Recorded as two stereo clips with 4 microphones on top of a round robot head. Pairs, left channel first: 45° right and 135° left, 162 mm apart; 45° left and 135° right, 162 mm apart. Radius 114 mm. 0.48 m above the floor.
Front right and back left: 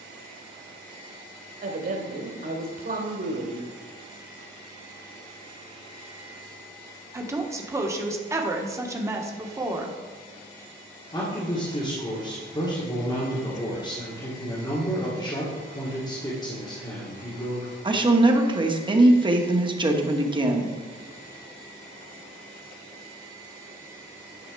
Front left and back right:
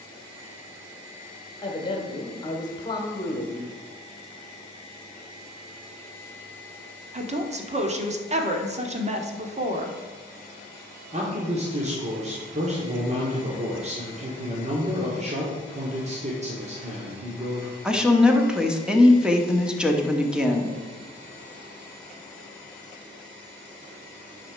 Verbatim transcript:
Evidently I was plumb ruined. I don't suppose she was ever in such a mess before. After this discourse, Percival mounted the horse, and taking a number of sharp-pointed sticks in his hand, he rode. I shall never place any faith in his judgment again.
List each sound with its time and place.
1.6 s a man speaking: 110° left, 1.6 m
7.1 s a woman speaking: 160° right, 1.2 m
11.1 s a man speaking: 105° right, 1.7 m
17.9 s a woman speaking: 145° left, 1.1 m